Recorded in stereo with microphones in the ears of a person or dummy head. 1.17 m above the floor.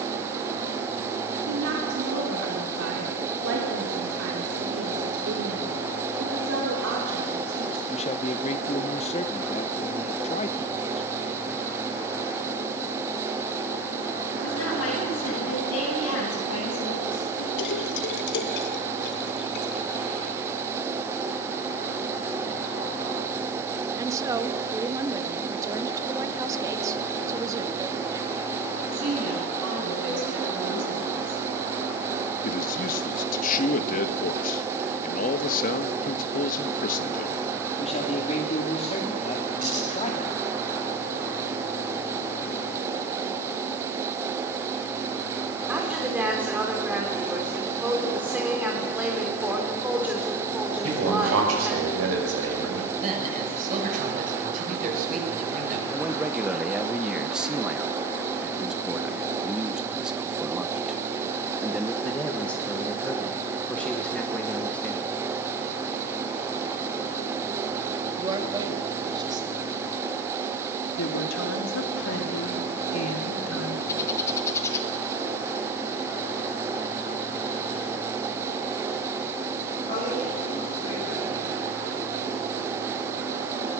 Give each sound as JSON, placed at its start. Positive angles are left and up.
{"t": 1.5, "sound": "a woman speaking", "side_deg": -80, "distance_m": 3.5}
{"t": 7.9, "sound": "a man speaking", "side_deg": 30, "distance_m": 0.7}
{"t": 14.4, "sound": "a woman speaking", "side_deg": 75, "distance_m": 8.5}
{"t": 17.6, "sound": "a splash", "side_deg": 60, "distance_m": 2.0}
{"t": 24.0, "sound": "a woman speaking", "side_deg": -20, "distance_m": 1.7}
{"t": 28.9, "sound": "a woman speaking", "side_deg": -70, "distance_m": 7.0}
{"t": 32.4, "sound": "a man speaking", "side_deg": 45, "distance_m": 1.3}
{"t": 37.8, "sound": "a man speaking", "side_deg": 30, "distance_m": 3.0}
{"t": 39.6, "sound": "scissors", "side_deg": -40, "distance_m": 6.0}
{"t": 45.7, "sound": "a woman speaking", "side_deg": -5, "distance_m": 4.0}
{"t": 50.8, "sound": "a man speaking", "side_deg": -85, "distance_m": 6.5}
{"t": 53.0, "sound": "a man speaking", "side_deg": -45, "distance_m": 6.5}
{"t": 55.9, "sound": "a man speaking", "side_deg": 0, "distance_m": 0.9}
{"t": 62.0, "sound": "a man speaking", "side_deg": 5, "distance_m": 1.4}
{"t": 68.2, "sound": "a man speaking", "side_deg": -25, "distance_m": 1.8}
{"t": 71.0, "sound": "a woman speaking", "side_deg": 75, "distance_m": 2.5}
{"t": 73.9, "sound": "a bird", "side_deg": 15, "distance_m": 1.3}
{"t": 79.9, "sound": "a woman speaking", "side_deg": 30, "distance_m": 7.0}